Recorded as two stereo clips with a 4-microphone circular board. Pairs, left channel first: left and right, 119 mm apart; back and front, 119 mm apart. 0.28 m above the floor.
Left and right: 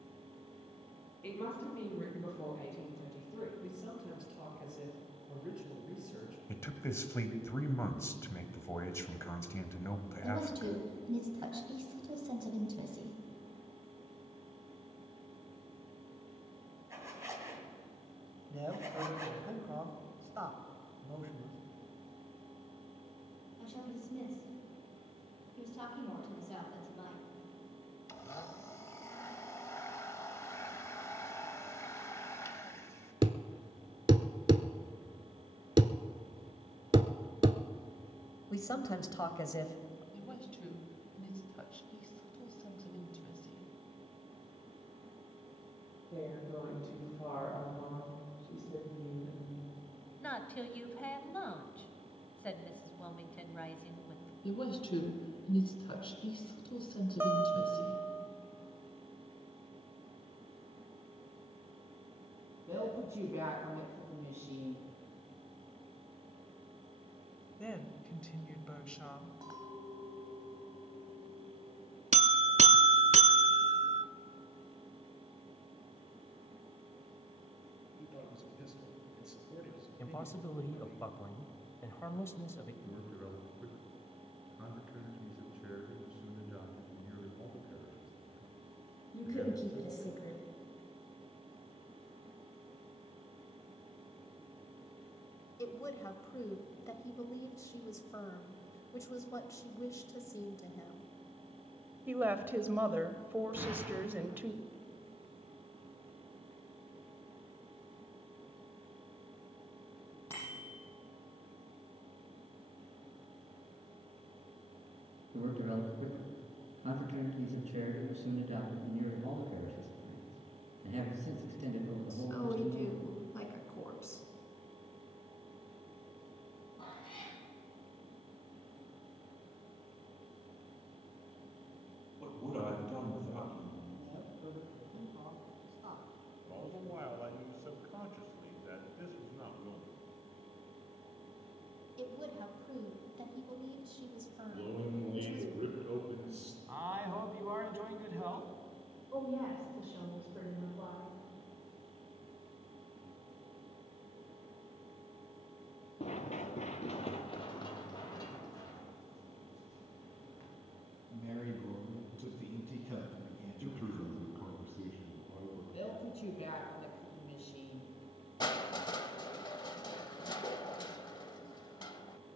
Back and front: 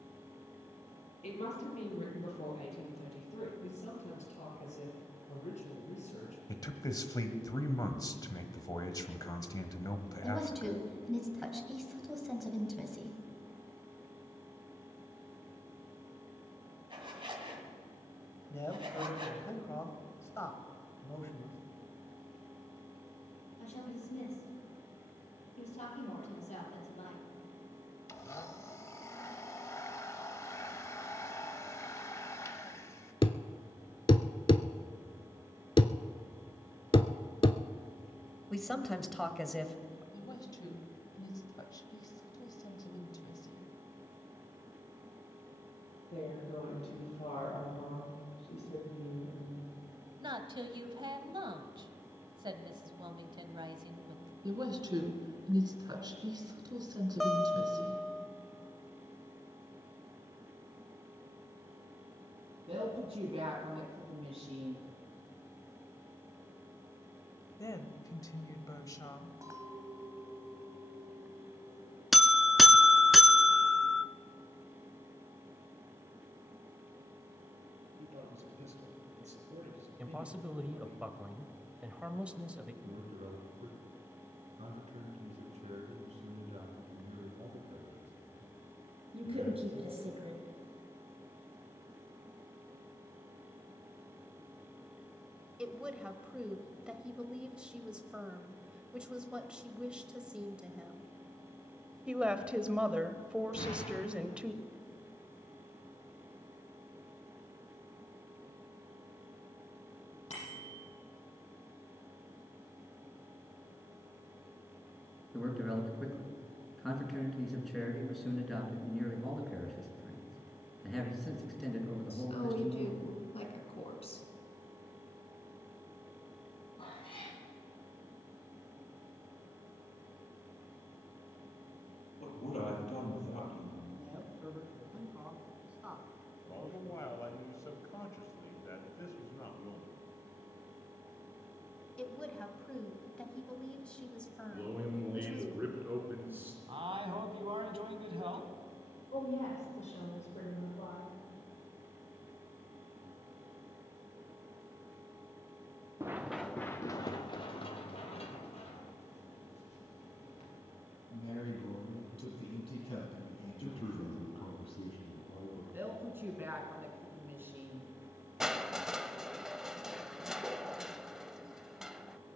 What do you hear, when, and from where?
1.2 s a woman speaking: 165° left, 6.5 m; by 3.5 s 155° left, 7.5 m
3.6 s a man speaking: 170° right, 5.5 m
6.5 s a man speaking: 145° left, 1.3 m
10.2 s a woman speaking: 90° right, 1.9 m
16.9 s a zipper: 30° right, 2.5 m
18.5 s a man speaking: 140° right, 1.6 m
23.6 s a woman speaking: 175° left, 6.5 m
28.1 s a blender: 135° left, 0.9 m
33.2 s a thud: 135° right, 0.6 m
38.5 s a man speaking: 90° left, 1.2 m
40.1 s a woman speaking: 165° left, 1.6 m
46.1 s a woman speaking: 155° left, 8 m
50.2 s a woman speaking: 20° left, 1.2 m
54.4 s a woman speaking: 50° left, 3 m
57.2 s a guitar: 90° right, 1.6 m
62.7 s a woman speaking: 25° right, 2 m
67.6 s a woman speaking: 160° left, 1.2 m
69.4 s a clink: 50° right, 1.2 m
72.1 s a buzzer: 90° right, 0.6 m
78.0 s a man speaking: 5° right, 4.5 m
80.0 s a man speaking: 65° left, 1.0 m
82.8 s a man speaking: 10° right, 4 m
89.1 s a woman speaking: 35° left, 4.5 m
95.6 s a woman speaking: 70° left, 1.0 m
102.1 s a woman speaking: 60° right, 0.9 m
103.5 s an explosion: 160° right, 2.5 m
110.3 s a bicycle bell: 160° left, 6.5 m
115.3 s a man speaking: 90° right, 3.5 m
122.1 s a woman speaking: 155° left, 2.5 m
126.8 s a cat meowing: 140° left, 7 m
132.2 s a man speaking: 175° right, 7.5 m
134.0 s a man speaking: 80° right, 2.5 m
136.4 s a man speaking: 135° right, 1.7 m
142.0 s a woman speaking: 100° right, 1.3 m
144.5 s a man speaking: 70° right, 4 m
146.7 s a man speaking: 20° right, 1.6 m
149.1 s a woman speaking: 170° right, 8 m
156.0 s running footsteps: 65° left, 1.2 m; by 160.6 s 160° left, 6 m
161.1 s a man speaking: 155° right, 2.0 m
163.6 s a man speaking: 160° right, 2 m
165.7 s a woman speaking: 70° left, 3 m
168.4 s crushing: 80° left, 0.7 m